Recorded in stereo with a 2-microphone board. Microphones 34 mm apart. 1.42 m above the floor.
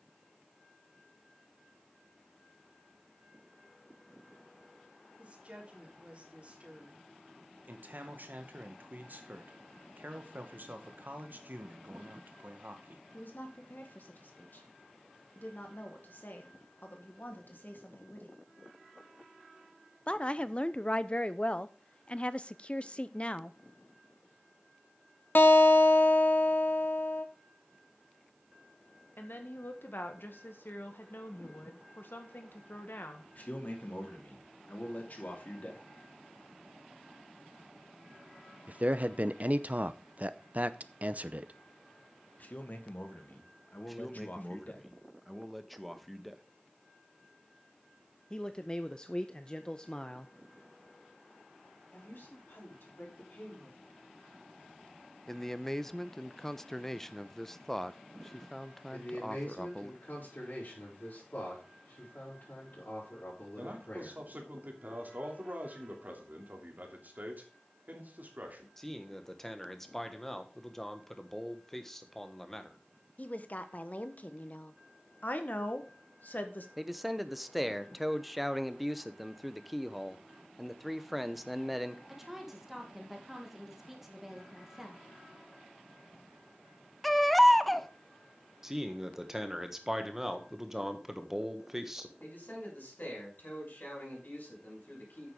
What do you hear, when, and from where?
5.2 s a woman speaking: 35° right (ahead or behind), 4.5 m
7.7 s a man speaking: 60° right (ahead or behind), 1.6 m
13.1 s a woman speaking: 65° left (ahead or behind), 1.5 m
20.1 s a woman speaking: 35° left (ahead or behind), 0.6 m
25.4 s a guitar: 70° left (ahead or behind), 1.0 m
29.2 s a woman speaking: 75° left (ahead or behind), 1.7 m
33.4 s a man speaking: 55° left (ahead or behind), 3 m
38.7 s a man speaking: 45° right (ahead or behind), 0.6 m
42.4 s a man speaking: 55° left (ahead or behind), 1.6 m
43.9 s a man speaking: centre (ahead or behind), 1.0 m
48.3 s a man speaking: 25° left (ahead or behind), 0.6 m
51.9 s a woman speaking: 85° left, 4 m
55.3 s a man speaking: 10° left (ahead or behind), 0.5 m
58.9 s a man speaking: 60° left (ahead or behind), 5 m
63.6 s a man speaking: 55° right (ahead or behind), 3 m
68.8 s a man speaking: 10° left (ahead or behind), 1.4 m
73.2 s a woman speaking: 45° left (ahead or behind), 1.1 m
75.2 s a woman speaking: 55° left (ahead or behind), 1.4 m
76.8 s a man speaking: centre (ahead or behind), 0.9 m
82.1 s a woman speaking: 5° right (ahead or behind), 1.9 m
87.0 s a baby crying: 5° left (ahead or behind), 0.6 m
88.6 s a man speaking: 15° right (ahead or behind), 1.3 m
92.2 s a man speaking: 60° left (ahead or behind), 6 m